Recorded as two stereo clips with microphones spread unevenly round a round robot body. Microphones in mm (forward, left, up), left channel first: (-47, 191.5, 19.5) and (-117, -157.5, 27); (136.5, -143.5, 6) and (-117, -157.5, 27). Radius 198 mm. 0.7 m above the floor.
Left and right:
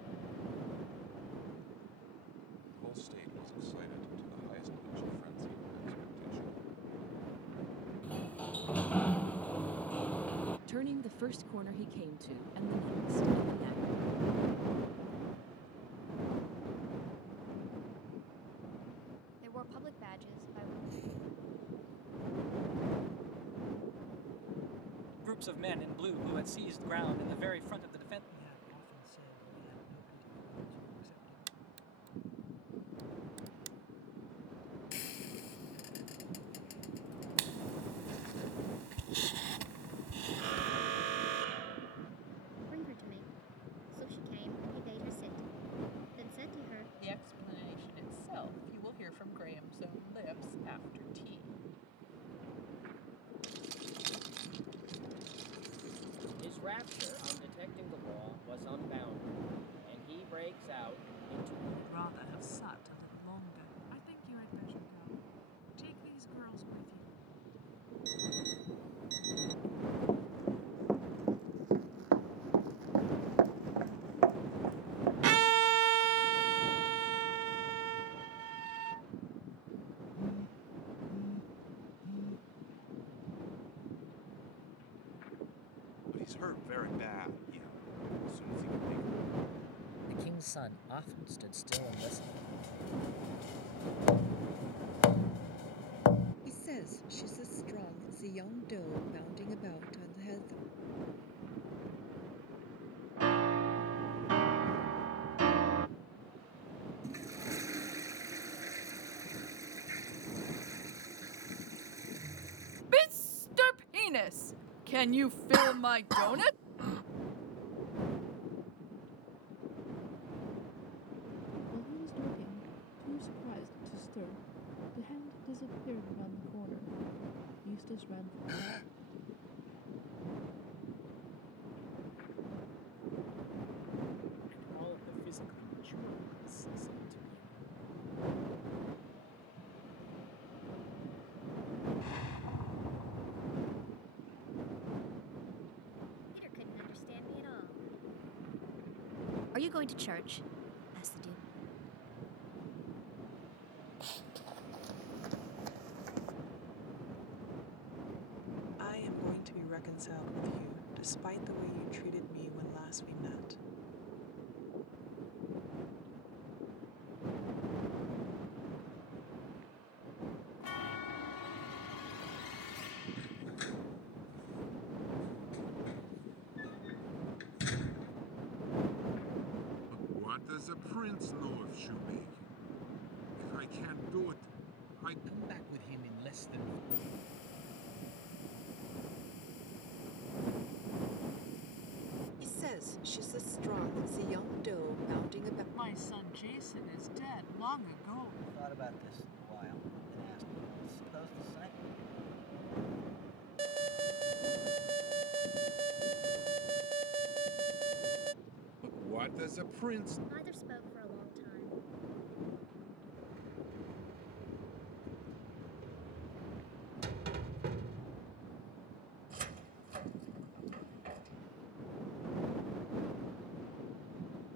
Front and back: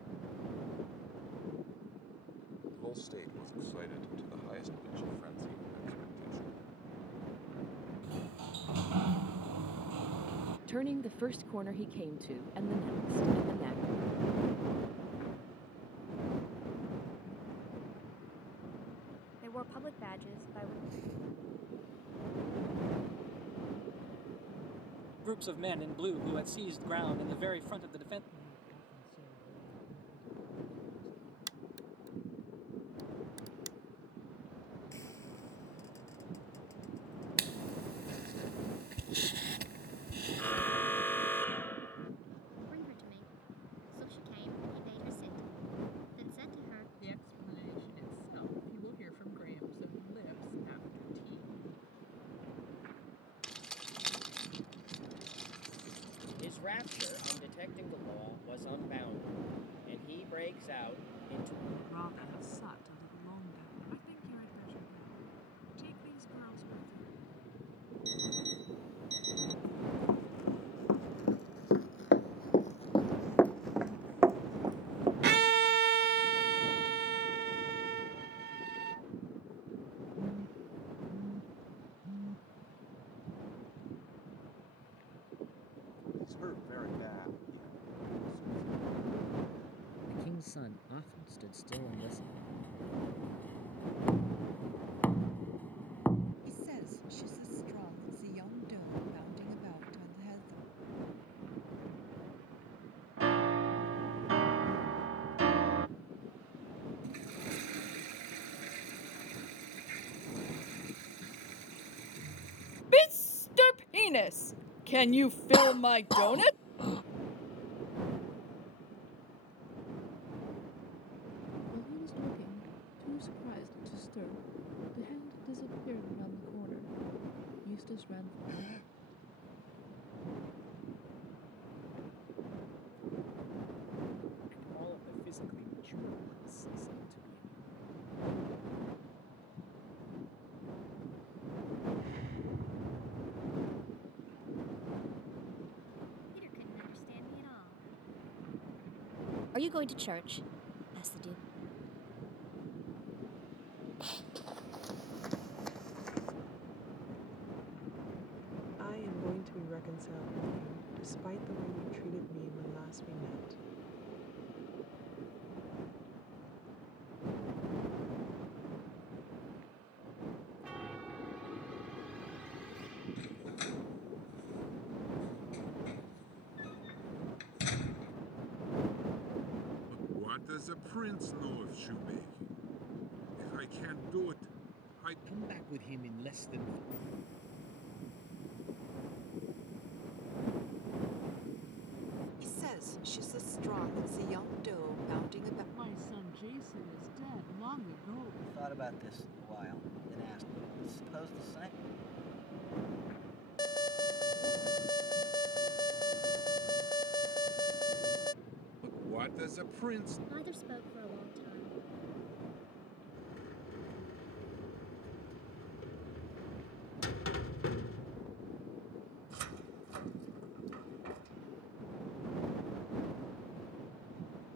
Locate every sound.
2.7 s a man speaking: 65° right; by 6.6 s 100° right
8.0 s a sliding door: 165° left
10.7 s a woman speaking: 90° right
19.4 s a woman speaking: 75° right
20.9 s a thud: 175° right
25.2 s a man speaking: 105° right
28.3 s a man speaking: 80° left
31.5 s a crack: 100° right
34.9 s frying: 85° left
37.4 s writing: 125° right
40.4 s a car horn: 80° right
42.7 s a woman speaking: 170° right
47.0 s a woman speaking: 65° left
53.4 s keys jangling: 85° right
56.4 s a man speaking: 30° right
61.7 s a woman speaking: 50° left
63.9 s a woman speaking: 35° left
68.0 s an alarm clock: 110° right
69.6 s running footsteps: 5° left; by 75.1 s 110° right
75.2 s a violin: 135° right
80.2 s a phone buzzing: 120° left
86.1 s a man speaking: 75° left
90.1 s a man speaking: 70° left
91.7 s tapping: 90° left
96.5 s a woman speaking: 145° left
103.2 s a piano: 145° right
107.0 s a toilet flushing: 175° left
112.9 s a shout: 55° right
115.5 s a cough: 55° right
121.7 s a woman speaking: 20° left
128.5 s a gasp: 75° left
134.5 s a man speaking: 35° left
142.0 s a whoosh: 115° left
146.3 s a woman speaking: 45° left
149.5 s a woman speaking: 110° right
154.0 s running footsteps: 95° right; by 156.3 s 85° right
158.8 s a woman speaking: 90° left
170.6 s a chime: 95° left
173.2 s a dog barking: 15° left
179.9 s a man speaking: 140° right
185.3 s a man speaking: 120° right
186.9 s a hiss: 70° left
192.4 s a woman speaking: 160° right
195.7 s a woman speaking: 105° left
198.4 s a man speaking: 85° right
203.6 s an alarm: 40° right
208.8 s a man speaking: 155° right
210.3 s a woman speaking: 105° right
213.1 s a sliding door: 35° right
219.3 s a cupboard door: 170° right